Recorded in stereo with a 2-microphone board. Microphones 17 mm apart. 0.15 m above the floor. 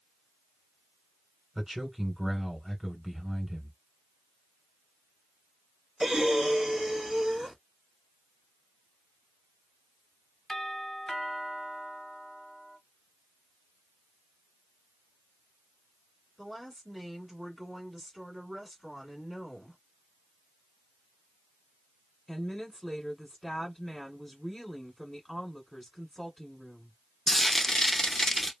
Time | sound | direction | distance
1.6 | a man speaking | 20° right (ahead or behind) | 1.4 m
6.0 | breathing | 20° right (ahead or behind) | 0.8 m
10.5 | a doorbell | 20° left (ahead or behind) | 1.9 m
16.4 | a woman speaking | 25° right (ahead or behind) | 1.5 m
22.3 | a woman speaking | 25° left (ahead or behind) | 1.2 m
27.3 | frying | 20° left (ahead or behind) | 0.6 m